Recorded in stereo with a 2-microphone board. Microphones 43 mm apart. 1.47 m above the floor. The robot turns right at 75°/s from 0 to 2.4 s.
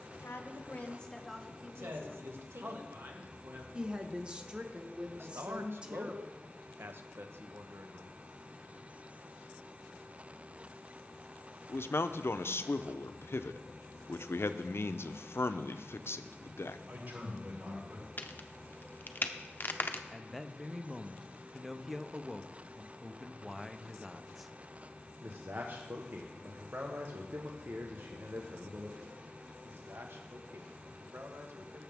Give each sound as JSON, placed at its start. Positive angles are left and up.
{"t": 0.2, "sound": "a woman speaking", "azimuth_deg": 95, "distance_m": 1.6}
{"t": 1.8, "sound": "a man speaking", "azimuth_deg": -105, "distance_m": 2.0}
{"t": 3.7, "sound": "a woman speaking", "side_deg": -25, "distance_m": 1.2}
{"t": 5.1, "sound": "a man speaking", "side_deg": -65, "distance_m": 1.1}
{"t": 11.7, "sound": "a man speaking", "side_deg": 70, "distance_m": 0.6}
{"t": 16.9, "sound": "a man speaking", "side_deg": -45, "distance_m": 7.0}
{"t": 18.2, "sound": "a crack", "side_deg": 45, "distance_m": 0.7}
{"t": 20.1, "sound": "a man speaking", "side_deg": 0, "distance_m": 0.7}
{"t": 25.2, "sound": "a man speaking", "side_deg": -50, "distance_m": 1.1}
{"t": 29.6, "sound": "a man speaking", "side_deg": -65, "distance_m": 1.8}